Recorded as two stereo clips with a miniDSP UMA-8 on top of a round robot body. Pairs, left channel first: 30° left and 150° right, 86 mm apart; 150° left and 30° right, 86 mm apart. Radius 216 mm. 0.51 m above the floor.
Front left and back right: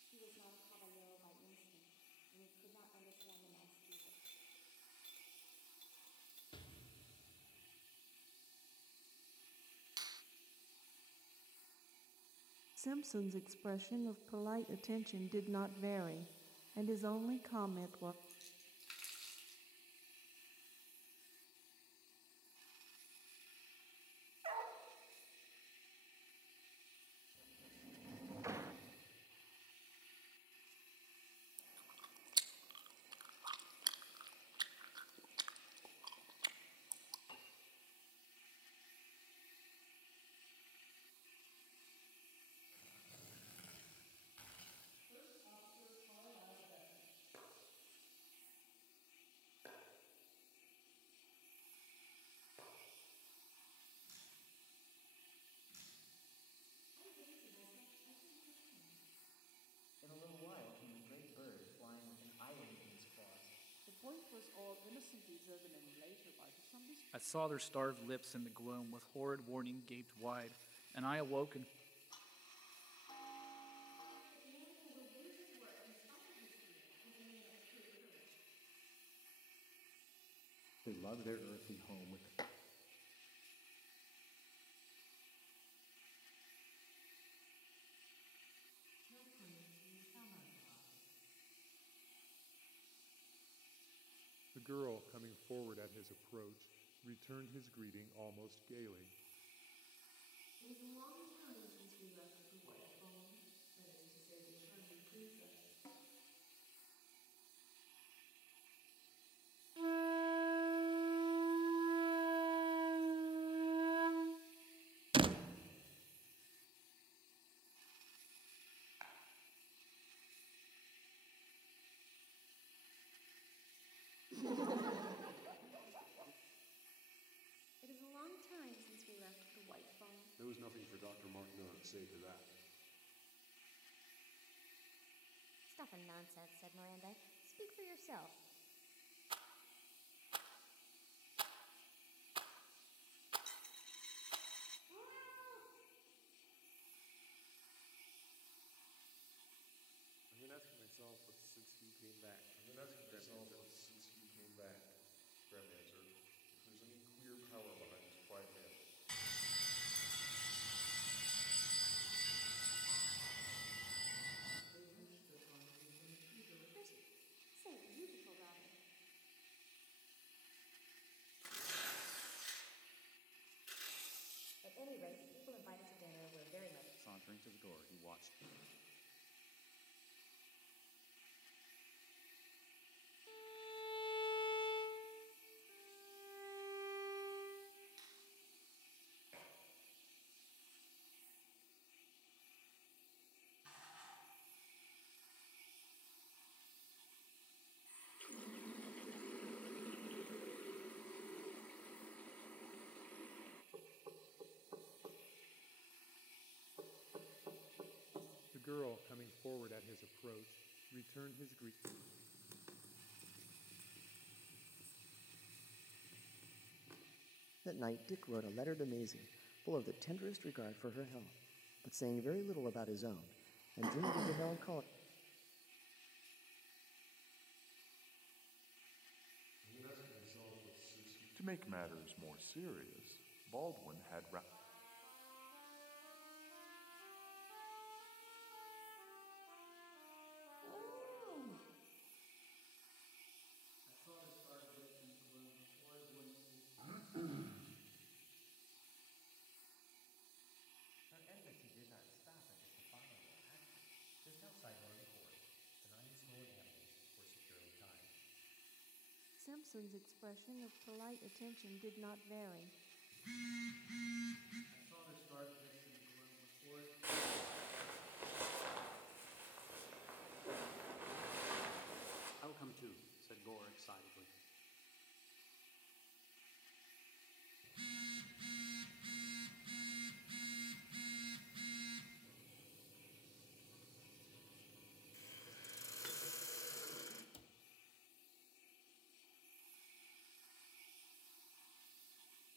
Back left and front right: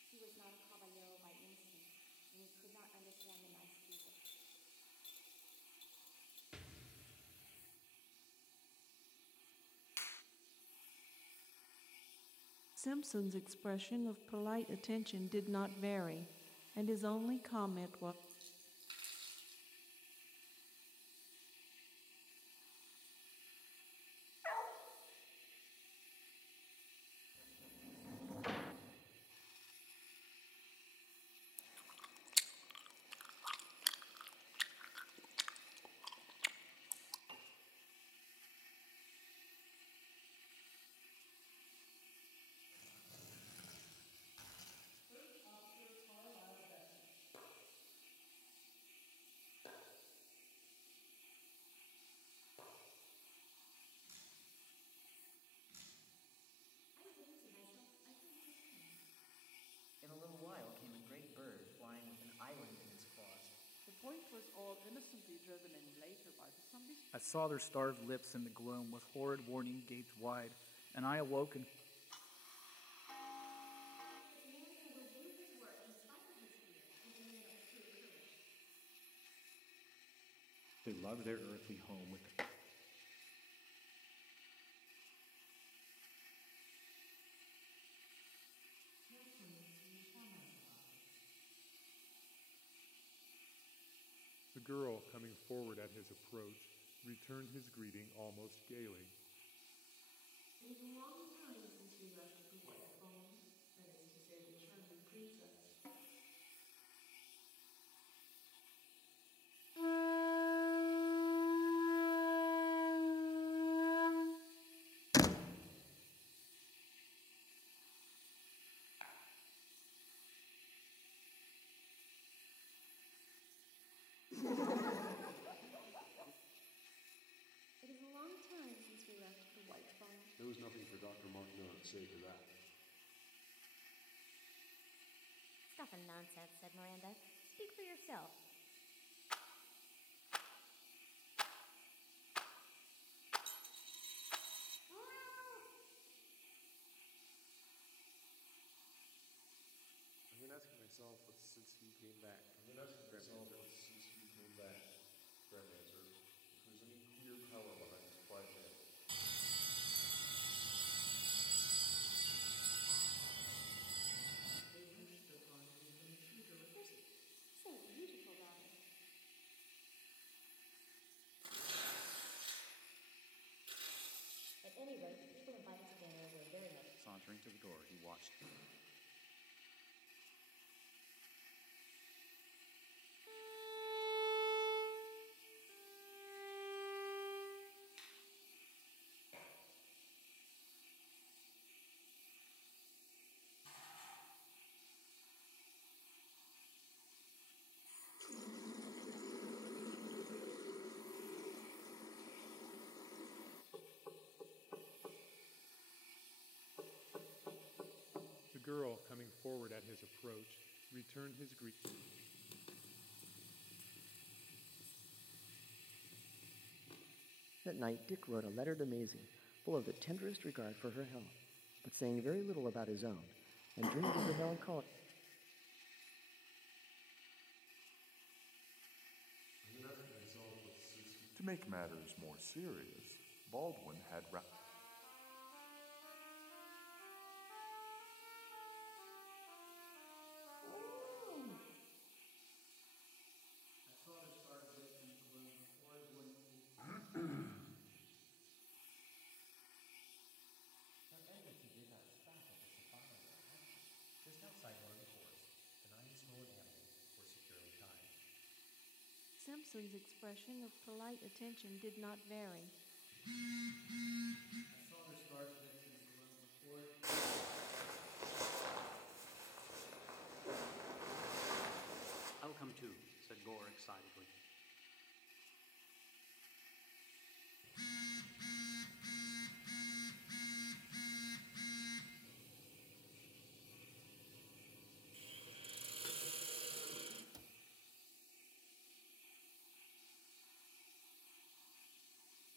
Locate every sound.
0.1 s a woman speaking: 35° left, 1.9 m
3.1 s a clink: 130° left, 3 m
6.5 s an explosion: 55° left, 1.1 m
10.0 s a finger snap: 155° right, 0.7 m
12.8 s a woman speaking: 120° right, 0.8 m
18.2 s a splash: 65° right, 5 m
24.4 s a dog barking: 140° right, 1.9 m
27.4 s a sliding door: 115° right, 1.5 m
31.6 s chewing: 120° right, 1.1 m
37.3 s a piano: 5° right, 1.8 m
42.7 s tearing paper: 105° left, 3.5 m
45.1 s a woman speaking: 165° right, 5.5 m
47.3 s chopping: 145° left, 6.5 m
54.0 s dripping: 95° right, 9 m
57.0 s a woman speaking: 145° right, 9 m
60.0 s a man speaking: 55° left, 3.5 m
63.9 s a woman speaking: 135° right, 2 m
67.1 s a man speaking: 120° left, 0.6 m
71.8 s ticking: 70° left, 3.5 m
74.3 s a woman speaking: 110° right, 9 m
80.8 s a man speaking: 55° left, 1.6 m
82.4 s dishes clattering: 65° left, 1.0 m
89.1 s a woman speaking: 50° right, 6.5 m
94.5 s a man speaking: 160° right, 0.7 m
100.6 s a woman speaking: 105° right, 8.5 m
105.8 s a snare drum: 85° left, 2.5 m
109.8 s a flute: 175° right, 0.7 m
115.1 s a door slam: 160° right, 0.9 m
119.0 s a clap: 160° left, 4 m
124.3 s laughter: 165° right, 1.6 m
127.8 s a woman speaking: 65° right, 2 m
130.4 s a man speaking: 165° left, 2.5 m
135.7 s a woman speaking: 150° right, 1.4 m
139.3 s a rattle: 130° right, 0.8 m
143.5 s a dropped coin: 50° right, 1.2 m
144.9 s a cat meowing: 140° right, 5 m
150.3 s a man speaking: 85° right, 1.8 m
152.6 s a man speaking: 125° left, 4.5 m
159.1 s a bell: 55° right, 1.8 m
164.7 s a woman speaking: 115° right, 8 m
166.8 s a woman speaking: 155° left, 3 m
171.4 s tearing paper: 60° right, 8 m
174.6 s a woman speaking: 30° right, 4 m
177.0 s a man speaking: 50° left, 1.3 m
178.4 s a snare drum: 165° right, 9.5 m
183.3 s a violin: 5° left, 1.1 m
185.7 s a violin: 100° right, 1.9 m
188.0 s a finger snap: 110° right, 2 m
189.3 s dishes clattering: 145° left, 9 m
193.7 s dishes clattering: 130° left, 6 m
197.9 s a running tap: 105° left, 1.0 m
203.7 s knocking: 130° right, 1.6 m
208.5 s a man speaking: 70° left, 0.8 m
211.8 s a running tap: 150° left, 1.8 m
217.7 s a man speaking: 35° left, 0.8 m
223.8 s throat clearing: 175° left, 1.7 m
229.6 s a man speaking: 145° right, 8 m
231.4 s a man speaking: 85° right, 1.3 m
234.5 s a trumpet: 160° right, 5.5 m
240.6 s a cat meowing: 115° left, 1.4 m
243.9 s a man speaking: 95° right, 7 m
246.8 s throat clearing: 150° right, 1.9 m
251.1 s a man speaking: 50° right, 4 m
254.2 s a man speaking: 95° left, 4 m
259.4 s a woman speaking: 130° right, 1.0 m
263.1 s a phone buzzing: 70° right, 7 m
264.7 s a man speaking: 135° left, 6.5 m
267.0 s a zipper: 85° right, 4 m
272.4 s a man speaking: 70° left, 1.7 m
277.6 s a phone buzzing: 165° right, 1.9 m
282.2 s a microwave: 125° left, 2.0 m
285.1 s a hiss: 25° right, 1.6 m
287.3 s a cupboard door: 20° left, 0.7 m